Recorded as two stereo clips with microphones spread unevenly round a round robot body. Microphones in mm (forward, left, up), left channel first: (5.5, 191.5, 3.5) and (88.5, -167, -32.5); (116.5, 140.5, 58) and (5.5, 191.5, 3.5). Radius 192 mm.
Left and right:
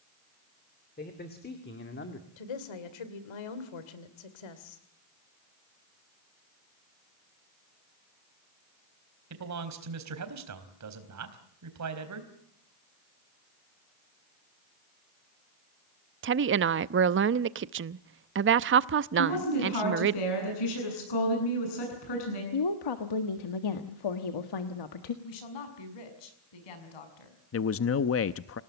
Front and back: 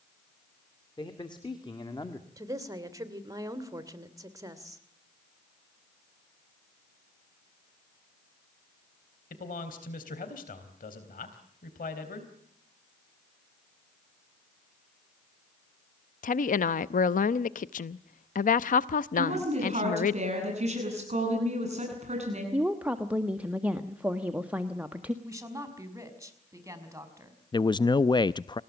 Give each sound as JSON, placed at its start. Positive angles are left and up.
{"t": 1.0, "sound": "a man speaking", "azimuth_deg": 35, "distance_m": 3.0}
{"t": 2.4, "sound": "a woman speaking", "azimuth_deg": 100, "distance_m": 3.0}
{"t": 9.3, "sound": "a man speaking", "azimuth_deg": -35, "distance_m": 3.5}
{"t": 16.2, "sound": "a woman speaking", "azimuth_deg": -40, "distance_m": 0.6}
{"t": 19.1, "sound": "a woman speaking", "azimuth_deg": 135, "distance_m": 8.5}
{"t": 22.5, "sound": "a woman speaking", "azimuth_deg": 95, "distance_m": 1.7}
{"t": 25.2, "sound": "a woman speaking", "azimuth_deg": 90, "distance_m": 6.0}
{"t": 27.5, "sound": "a man speaking", "azimuth_deg": 50, "distance_m": 0.6}